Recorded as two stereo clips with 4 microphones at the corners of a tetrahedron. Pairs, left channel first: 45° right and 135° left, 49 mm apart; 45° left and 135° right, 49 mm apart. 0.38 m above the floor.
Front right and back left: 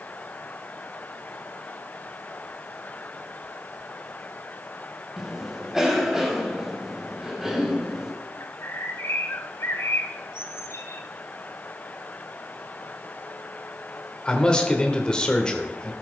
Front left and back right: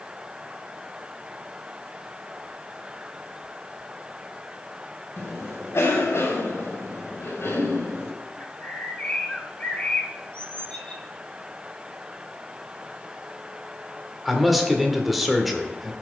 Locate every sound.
5.2 s a cough: 50° left, 2.5 m
8.4 s a bird: 20° right, 1.4 m
14.2 s a man speaking: 50° right, 1.2 m